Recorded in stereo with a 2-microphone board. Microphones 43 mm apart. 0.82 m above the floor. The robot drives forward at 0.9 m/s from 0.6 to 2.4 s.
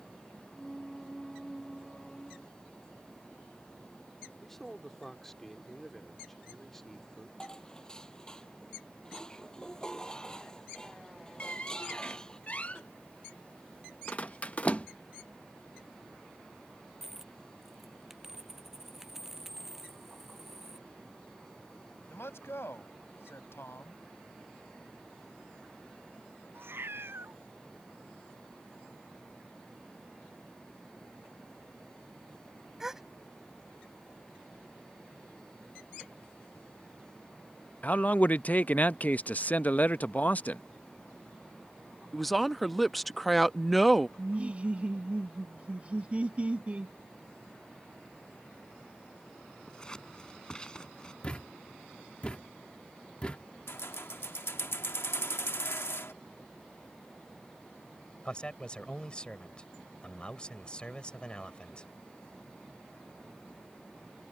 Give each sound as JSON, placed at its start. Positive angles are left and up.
{"t": 4.4, "sound": "a man speaking", "side_deg": 5}
{"t": 7.4, "sound": "dishes clattering", "side_deg": 20}
{"t": 11.4, "sound": "a squeak", "side_deg": 35}
{"t": 17.0, "sound": "a dropped coin", "side_deg": -5}
{"t": 22.1, "sound": "a man speaking", "side_deg": 80}
{"t": 26.6, "sound": "a cat meowing", "side_deg": -65}
{"t": 32.8, "sound": "a gasp", "side_deg": -10}
{"t": 37.8, "sound": "a man speaking", "side_deg": 40}
{"t": 42.1, "sound": "a woman speaking", "side_deg": 5}
{"t": 44.2, "sound": "laughter", "side_deg": -30}
{"t": 49.7, "sound": "scissors", "side_deg": 20}
{"t": 51.2, "sound": "a thud", "side_deg": 25}
{"t": 53.7, "sound": "keys jangling", "side_deg": 75}
{"t": 58.2, "sound": "a man speaking", "side_deg": 25}